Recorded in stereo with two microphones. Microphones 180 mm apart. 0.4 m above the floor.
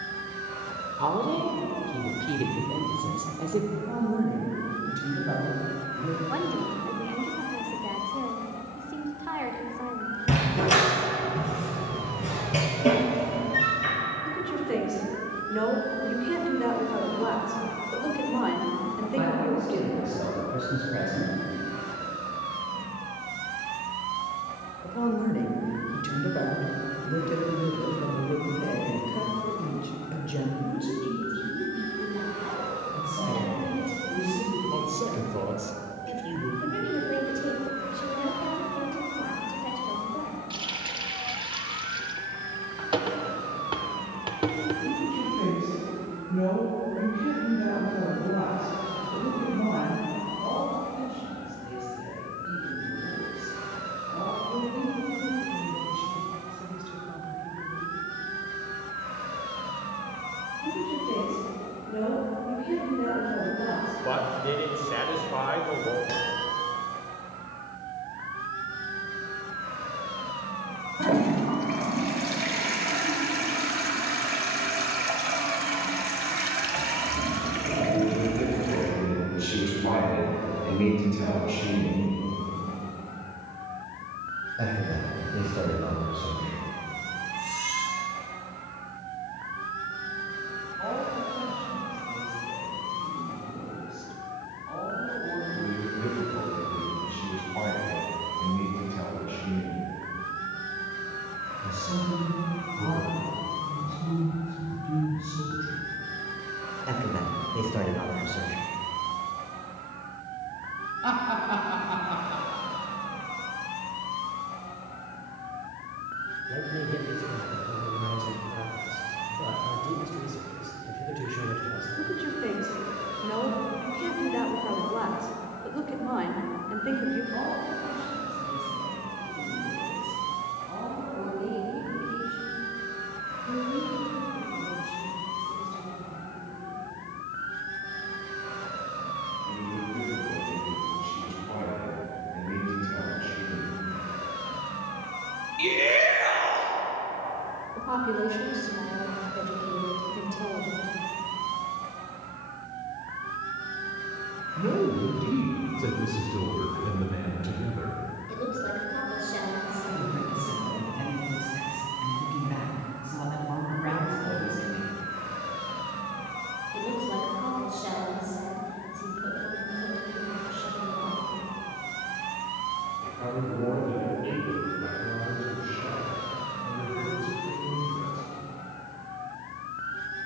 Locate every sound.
1.0 s a woman speaking: 30° right (ahead or behind), 0.8 m
3.7 s a woman speaking: 20° right (ahead or behind), 2 m
6.3 s a woman speaking: 15° right (ahead or behind), 0.7 m
10.3 s a dog barking: 40° left (ahead or behind), 2.5 m
14.2 s a woman speaking: 5° right (ahead or behind), 1.4 m
19.2 s a man speaking: 40° right (ahead or behind), 1.6 m
24.8 s a woman speaking: 50° left (ahead or behind), 1.2 m
30.6 s a woman speaking: 30° right (ahead or behind), 3 m
32.9 s a man speaking: 15° left (ahead or behind), 3 m
34.7 s a man speaking: 35° right (ahead or behind), 0.9 m
36.6 s a woman speaking: 50° left (ahead or behind), 1.6 m
40.5 s a running tap: 25° right (ahead or behind), 0.5 m
44.9 s a woman speaking: 60° left (ahead or behind), 1.7 m
50.4 s a woman speaking: 70° left (ahead or behind), 3.5 m
54.4 s a woman speaking: 5° right (ahead or behind), 1.9 m
60.6 s a woman speaking: 50° left (ahead or behind), 1.9 m
64.0 s a man speaking: 15° left (ahead or behind), 1.0 m
66.1 s a chime: 65° left (ahead or behind), 2 m
71.0 s a toilet flushing: 60° right (ahead or behind), 1.1 m
77.9 s a man speaking: 60° left (ahead or behind), 3.5 m
84.6 s a man speaking: 25° right (ahead or behind), 1.4 m
87.3 s a squeak: 15° right (ahead or behind), 3.5 m
90.8 s a woman speaking: 5° right (ahead or behind), 2.5 m
95.5 s a man speaking: 10° left (ahead or behind), 2 m
101.6 s a man speaking: 15° right (ahead or behind), 3.5 m
106.9 s a man speaking: 10° right (ahead or behind), 1.1 m
111.0 s laughter: 25° right (ahead or behind), 1.8 m
116.5 s a man speaking: 45° right (ahead or behind), 1.0 m
122.0 s a woman speaking: 5° right (ahead or behind), 1.1 m
127.3 s a woman speaking: 35° right (ahead or behind), 3 m
133.4 s a woman speaking: 40° left (ahead or behind), 3 m
139.5 s a man speaking: 55° left (ahead or behind), 3 m
145.6 s a shout: 40° right (ahead or behind), 1.7 m
147.8 s a woman speaking: 15° right (ahead or behind), 0.9 m
154.6 s a man speaking: 20° right (ahead or behind), 1.0 m
158.3 s a woman speaking: 50° left (ahead or behind), 1.6 m
159.9 s a man speaking: 10° left (ahead or behind), 3 m
166.7 s a woman speaking: 20° right (ahead or behind), 2.5 m
173.0 s a man speaking: 30° right (ahead or behind), 3.5 m
175.0 s a man speaking: 25° right (ahead or behind), 2 m